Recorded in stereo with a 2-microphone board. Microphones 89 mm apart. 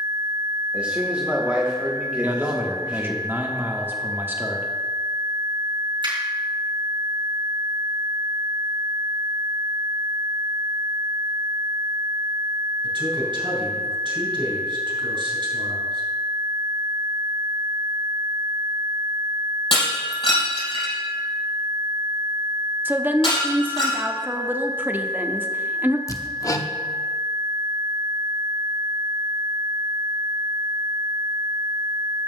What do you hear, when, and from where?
0.7 s a man speaking: 20° right (ahead or behind), 1.6 m
2.2 s a man speaking: 20° right (ahead or behind), 1.2 m
6.0 s a finger snap: 70° right (ahead or behind), 4 m
12.8 s a man speaking: 70° right (ahead or behind), 4 m
19.7 s breaking glass: 75° left (ahead or behind), 3.5 m
22.9 s a woman speaking: 20° right (ahead or behind), 0.7 m
26.1 s hammering: 40° left (ahead or behind), 0.6 m